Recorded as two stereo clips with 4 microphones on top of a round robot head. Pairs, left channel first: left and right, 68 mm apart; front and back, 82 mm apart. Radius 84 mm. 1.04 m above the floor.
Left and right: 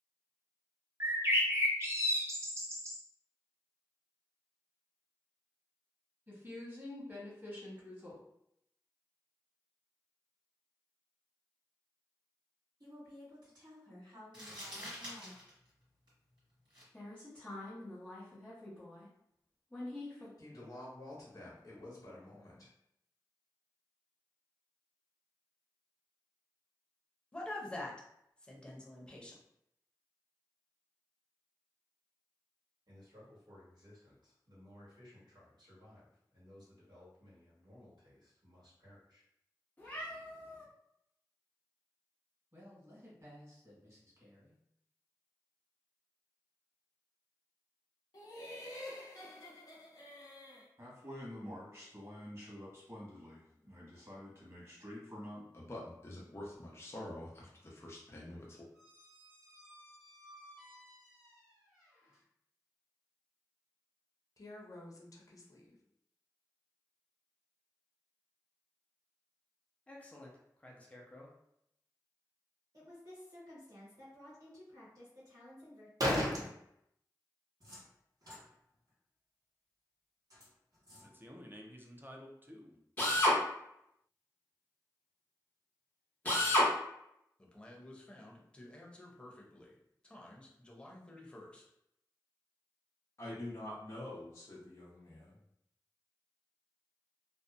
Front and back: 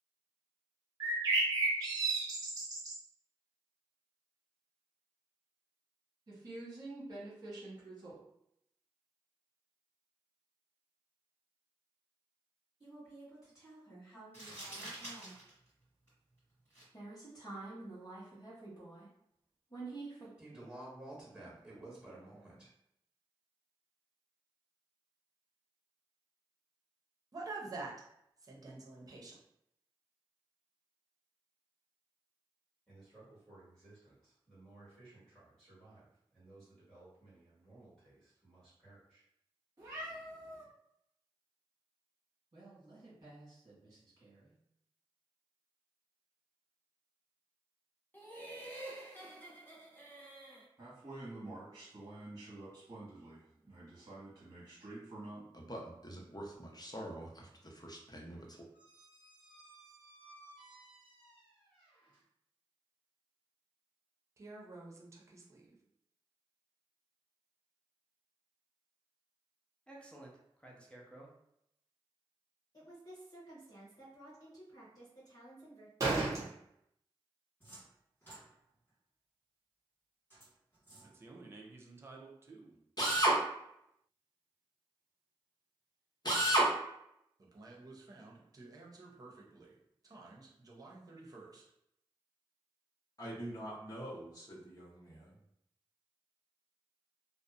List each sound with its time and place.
1.0 s a bird: 140° right, 0.7 m
6.3 s a woman speaking: 145° right, 1.2 m
12.8 s a woman speaking: 90° right, 1.5 m
14.3 s crumpling: 75° right, 1.8 m
16.9 s a woman speaking: 20° left, 0.8 m
20.4 s a woman speaking: 105° left, 1.1 m
27.3 s a woman speaking: 160° left, 0.7 m
32.9 s a man speaking: 85° right, 1.4 m
39.8 s a cat meowing: 145° left, 0.6 m
42.5 s a man speaking: 135° right, 1.4 m
48.1 s laughter: 65° left, 0.7 m
50.8 s a man speaking: 135° right, 1.5 m
55.5 s a man speaking: 35° left, 0.6 m
58.7 s a squeak: 80° right, 1.6 m
64.4 s a woman speaking: 125° left, 0.6 m
69.9 s a man speaking: 55° left, 0.7 m
72.7 s a woman speaking: 50° right, 0.9 m
76.0 s a door slam: 125° right, 0.6 m
77.6 s a cupboard door: 70° right, 1.5 m
81.0 s a man speaking: 135° right, 0.5 m
83.0 s a drill: 25° left, 0.9 m
87.4 s a man speaking: 160° left, 0.7 m
93.2 s a man speaking: 40° left, 0.6 m